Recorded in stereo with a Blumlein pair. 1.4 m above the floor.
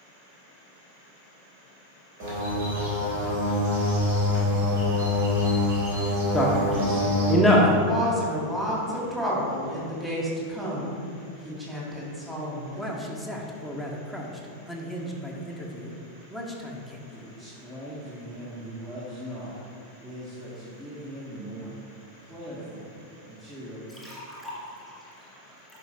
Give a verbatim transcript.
Enough. Causing lots of trouble in the days to come, he chanted solemnly. While she sat, or rather crouched, unhinged by the interview, lunchtime came. Explain to him he loves not, is but to give him the more plentiful material.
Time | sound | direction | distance
2.2 | a bird | 55° right | 3 m
6.3 | a man speaking | straight ahead | 1.3 m
7.9 | a woman speaking | 10° right | 3 m
12.8 | a man speaking | 5° right | 1.4 m
17.1 | a man speaking | 15° right | 1.8 m
23.9 | a splash | straight ahead | 2.5 m